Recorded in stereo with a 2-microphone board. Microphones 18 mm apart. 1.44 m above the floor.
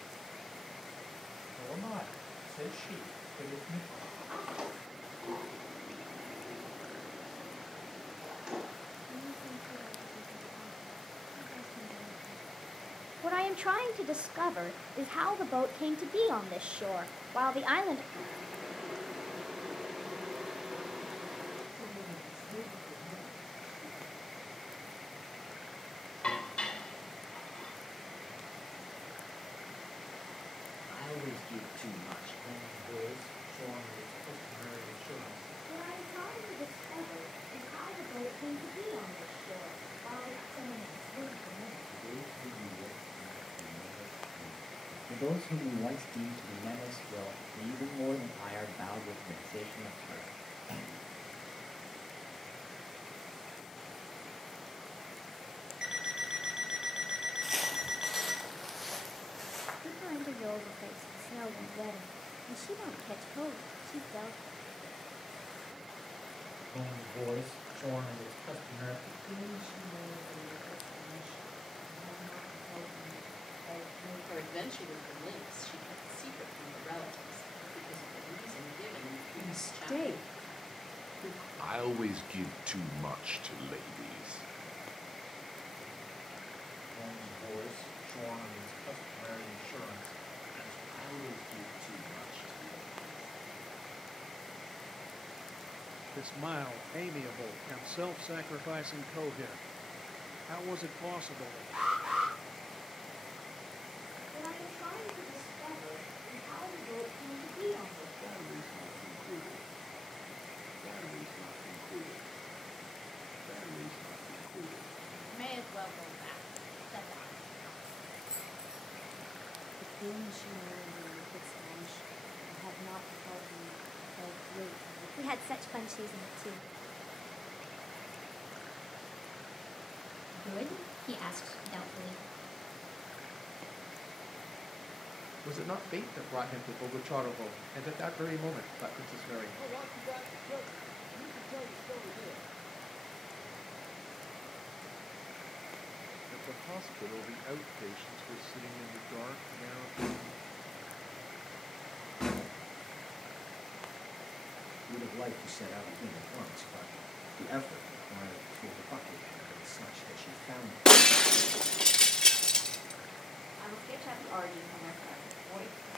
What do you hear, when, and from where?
1.6 s a man speaking: 5° left (ahead or behind), 5.5 m
3.9 s a sliding door: 50° right (ahead or behind), 4 m
9.1 s a woman speaking: 45° right (ahead or behind), 1.7 m
13.2 s a woman speaking: 65° right (ahead or behind), 0.6 m
18.1 s boiling: 55° right (ahead or behind), 4 m
21.7 s a woman speaking: 70° right (ahead or behind), 9 m
26.2 s dishes clattering: 50° left (ahead or behind), 3 m
30.9 s a man speaking: 85° left, 1.7 m
32.4 s a man speaking: 35° right (ahead or behind), 4.5 m
35.7 s a woman speaking: 80° right, 2.5 m
40.5 s a woman speaking: 10° right (ahead or behind), 5 m
41.9 s a man speaking: 55° right (ahead or behind), 3.5 m
45.1 s a man speaking: 40° left (ahead or behind), 2.0 m
50.7 s a clunk: 55° right (ahead or behind), 8.5 m
55.8 s an alarm clock: 50° right (ahead or behind), 2.5 m
57.4 s footsteps: 10° right (ahead or behind), 1.5 m; by 59.7 s 5° right (ahead or behind), 4 m
59.8 s a woman speaking: 5° left (ahead or behind), 0.9 m
66.7 s a man speaking: 15° right (ahead or behind), 2.5 m
69.0 s a woman speaking: 75° right (ahead or behind), 6 m
74.3 s a woman speaking: 50° left (ahead or behind), 4 m
79.4 s a woman speaking: 25° left (ahead or behind), 1.6 m
81.6 s a man speaking: 70° right (ahead or behind), 0.7 m
86.9 s a man speaking: 60° left (ahead or behind), 4 m
90.9 s a man speaking: 70° right (ahead or behind), 3 m
96.2 s a man speaking: 80° right, 0.5 m
101.7 s an alarm: 55° right (ahead or behind), 7.5 m
104.3 s a woman speaking: 45° right (ahead or behind), 4 m
108.2 s breathing: 60° right (ahead or behind), 0.9 m
115.0 s a woman speaking: 40° left (ahead or behind), 1.4 m
117.8 s keys jangling: 50° right (ahead or behind), 8 m
119.8 s a woman speaking: 10° left (ahead or behind), 1.3 m
125.2 s a woman speaking: 40° right (ahead or behind), 0.7 m
130.3 s a woman speaking: 40° left (ahead or behind), 2.5 m
135.4 s a man speaking: 45° right (ahead or behind), 1.3 m
139.5 s a man speaking: 10° left (ahead or behind), 1.6 m
146.3 s a man speaking: 50° right (ahead or behind), 0.7 m
150.0 s knocking: 30° left (ahead or behind), 1.2 m
154.9 s a man speaking: 15° right (ahead or behind), 2.0 m
160.8 s breaking glass: 40° left (ahead or behind), 0.6 m
163.6 s a woman speaking: 65° right (ahead or behind), 3 m